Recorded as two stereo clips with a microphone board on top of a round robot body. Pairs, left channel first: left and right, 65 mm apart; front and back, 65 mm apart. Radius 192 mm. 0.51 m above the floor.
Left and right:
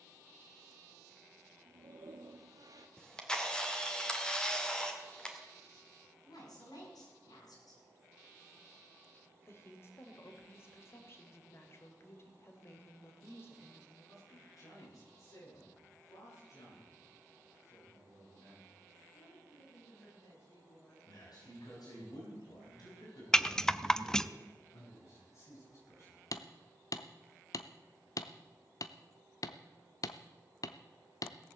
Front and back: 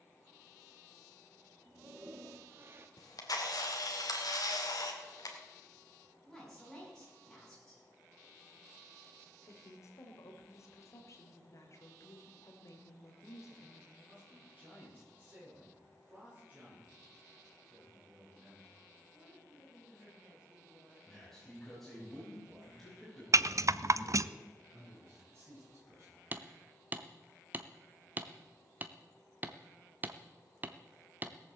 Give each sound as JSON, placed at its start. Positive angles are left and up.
{"t": 1.6, "sound": "a toilet flushing", "azimuth_deg": -125, "distance_m": 0.5}
{"t": 3.0, "sound": "a camera shutter", "azimuth_deg": 10, "distance_m": 2.5}
{"t": 6.2, "sound": "a woman speaking", "azimuth_deg": 85, "distance_m": 6.5}
{"t": 9.5, "sound": "a woman speaking", "azimuth_deg": 40, "distance_m": 2.5}
{"t": 13.9, "sound": "a man speaking", "azimuth_deg": 120, "distance_m": 8.0}
{"t": 19.1, "sound": "a woman speaking", "azimuth_deg": 125, "distance_m": 9.5}
{"t": 21.1, "sound": "a man speaking", "azimuth_deg": 85, "distance_m": 6.0}
{"t": 23.3, "sound": "a rattle", "azimuth_deg": 165, "distance_m": 0.6}
{"t": 24.7, "sound": "a man speaking", "azimuth_deg": 130, "distance_m": 5.5}
{"t": 26.3, "sound": "hammering", "azimuth_deg": 120, "distance_m": 0.7}